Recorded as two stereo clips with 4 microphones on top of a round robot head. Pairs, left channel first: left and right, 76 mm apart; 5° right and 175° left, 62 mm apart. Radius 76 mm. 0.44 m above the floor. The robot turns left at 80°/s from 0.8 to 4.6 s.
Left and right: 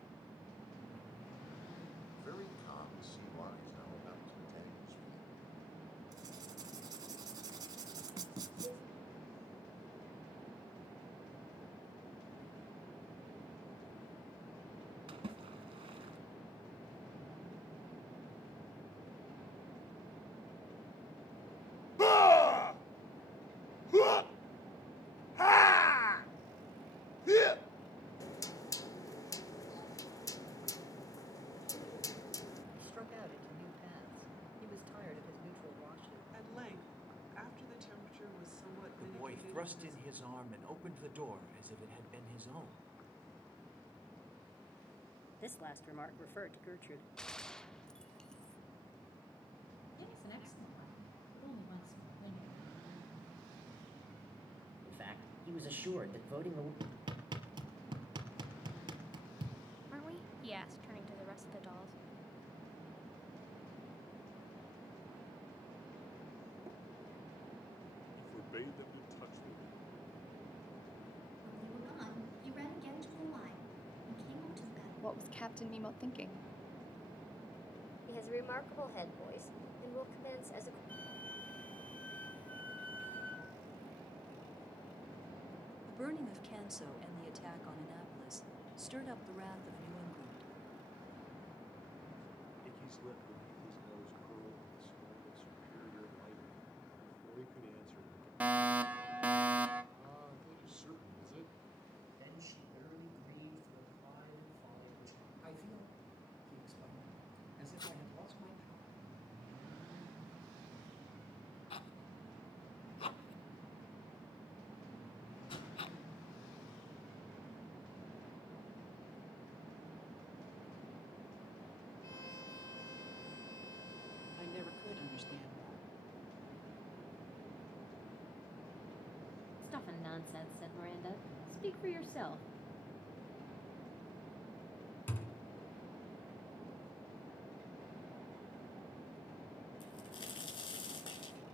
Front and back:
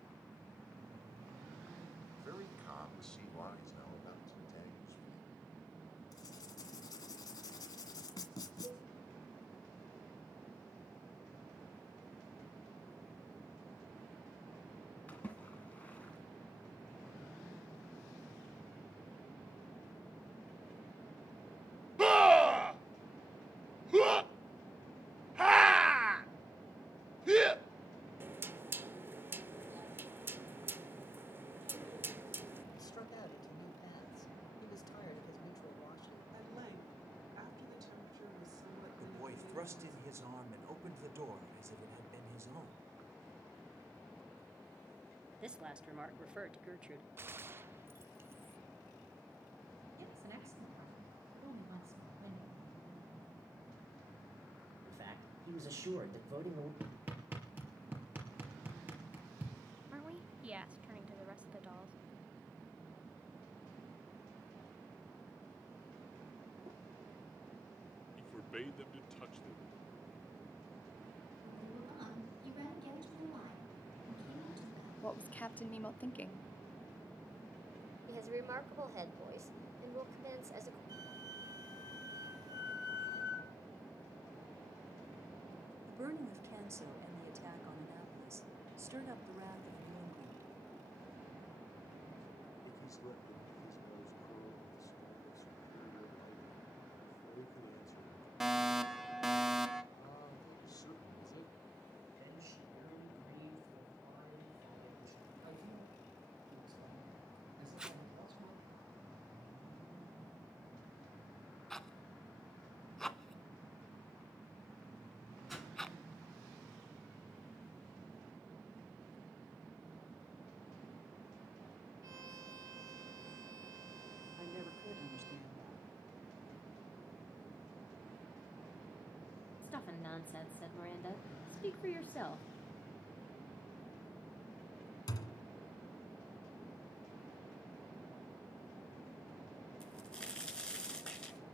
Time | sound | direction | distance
2.2 | a man speaking | 150° left | 3 m
6.1 | writing | 40° right | 1.8 m
8.6 | a cowbell | 140° right | 1.9 m
15.1 | a splash | 75° right | 2 m
22.0 | a scream | 105° left | 1.4 m
28.2 | knocking | 125° left | 1.0 m
32.7 | a man speaking | 20° right | 2.5 m
36.3 | a woman speaking | 170° right | 3.5 m
39.0 | a man speaking | 155° right | 1.6 m
45.4 | a woman speaking | 115° left | 1.2 m
47.2 | a gunshot | 165° left | 0.7 m
50.0 | a woman speaking | 135° left | 6.5 m
54.9 | a man speaking | 155° right | 2.5 m
56.8 | hammering | 115° right | 4 m
59.9 | a woman speaking | 175° right | 0.8 m
66.7 | tapping | 140° right | 2.5 m
68.2 | a man speaking | 75° left | 1.1 m
71.4 | a woman speaking | 175° right | 9.5 m
75.0 | a woman speaking | 30° left | 0.9 m
78.1 | a woman speaking | 145° left | 1.5 m
80.9 | a flute | 160° left | 5 m
85.9 | a woman speaking | 175° right | 1.6 m
92.6 | a man speaking | 10° left | 2.5 m
98.4 | a fire alarm | 115° right | 1.7 m
99.9 | a man speaking | 10° right | 2.5 m
102.2 | a man speaking | 140° right | 10 m
105.4 | a man speaking | straight behind | 9.5 m
107.8 | tape being pulled | 100° left | 1.5 m
111.7 | a zipper | 80° left | 0.9 m
115.5 | a whoosh | 85° left | 6.5 m
122.0 | a violin | 140° left | 5.5 m
124.4 | a woman speaking | 175° left | 1.8 m
129.6 | a woman speaking | 35° left | 1.3 m
135.1 | a thud | 20° left | 1.7 m
139.8 | a crack | 70° left | 6 m